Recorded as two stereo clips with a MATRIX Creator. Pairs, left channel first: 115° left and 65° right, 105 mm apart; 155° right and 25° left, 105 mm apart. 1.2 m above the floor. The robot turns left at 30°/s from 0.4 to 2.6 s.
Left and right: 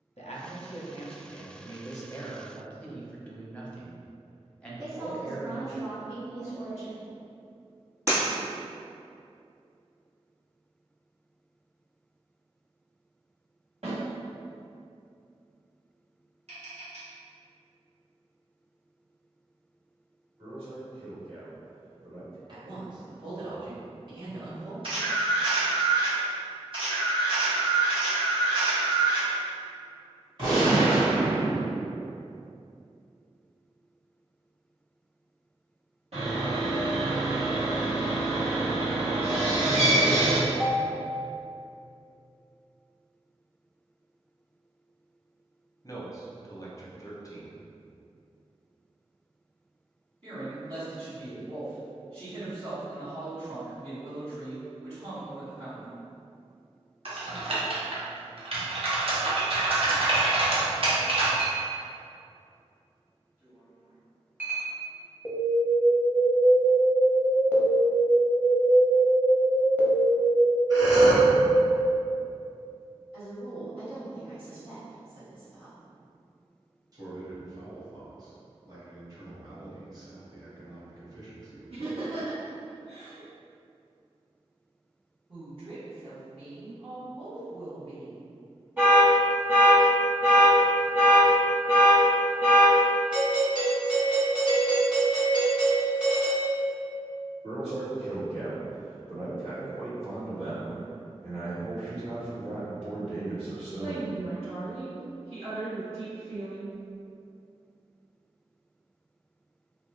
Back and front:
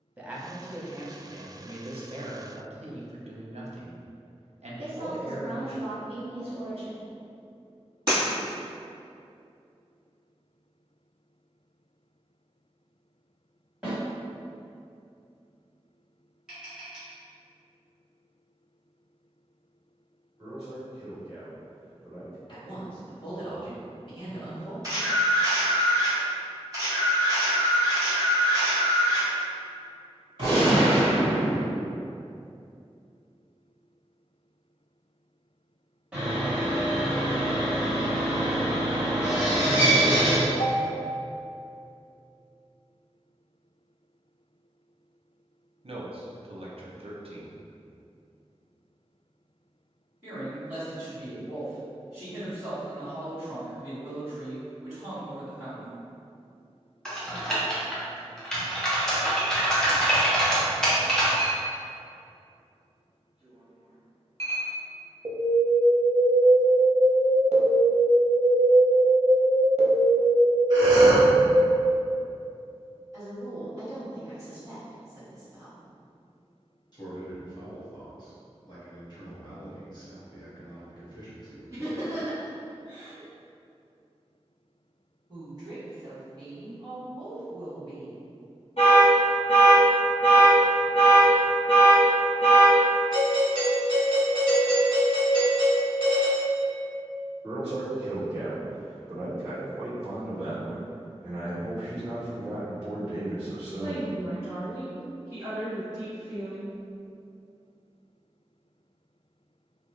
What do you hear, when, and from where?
0.2 s a man speaking: 100° left, 0.6 m; by 5.8 s 35° left, 0.6 m
4.8 s a woman speaking: 5° right, 1.4 m
8.1 s breaking glass: 5° right, 1.9 m
13.8 s a snare drum: 55° right, 1.7 m
16.5 s tapping: 60° right, 1.3 m
20.4 s a man speaking: 40° right, 2.0 m
22.5 s a man speaking: 115° right, 1.0 m
24.8 s a camera shutter: 35° right, 1.2 m
30.4 s a gunshot: 20° right, 2.0 m
36.1 s sawing: 55° right, 1.6 m
40.5 s a ringtone: 165° right, 0.5 m
45.8 s a man speaking: 55° left, 0.5 m
50.2 s a man speaking: 45° right, 1.9 m
57.0 s typing on a keyboard: 75° right, 0.7 m
61.4 s a clink: 5° left, 1.1 m
65.2 s an alarm: 35° left, 0.6 m
70.7 s breathing: 15° right, 1.9 m
73.1 s a woman speaking: 35° right, 2.0 m
76.9 s a man speaking: 115° right, 1.1 m
81.7 s laughter: 40° right, 1.4 m
85.3 s a woman speaking: 30° right, 1.2 m
88.8 s an alarm: 140° right, 0.8 m
93.1 s a doorbell: 15° left, 1.2 m
97.4 s a man speaking: 40° right, 1.6 m
103.8 s a woman speaking: 45° right, 1.2 m